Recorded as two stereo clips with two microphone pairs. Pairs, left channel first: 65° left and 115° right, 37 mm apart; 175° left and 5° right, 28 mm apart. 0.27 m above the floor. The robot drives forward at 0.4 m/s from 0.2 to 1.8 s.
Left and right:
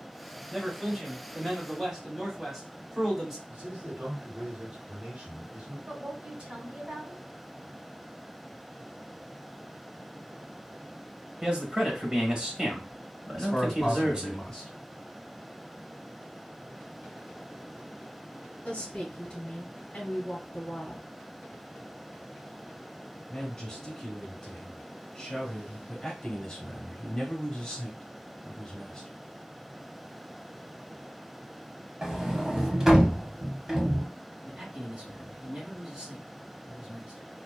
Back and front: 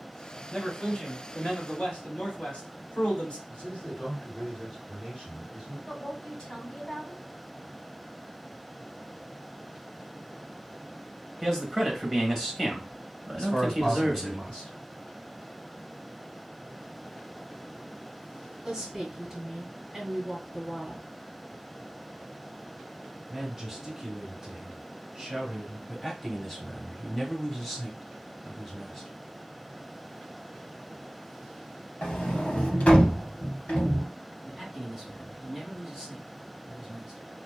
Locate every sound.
0.5 s a man speaking: 145° left, 1.0 m; by 3.4 s 165° left, 1.3 m
3.5 s a man speaking: 145° right, 1.5 m
5.9 s a woman speaking: 140° right, 1.3 m
11.4 s a man speaking: 110° right, 1.0 m
13.3 s a man speaking: 140° left, 1.5 m
18.6 s a woman speaking: 65° left, 1.0 m
23.3 s a man speaking: 35° left, 1.0 m
25.9 s a man speaking: 85° left, 1.0 m
32.0 s a sliding door: 175° left, 0.6 m
34.5 s a man speaking: 75° right, 1.6 m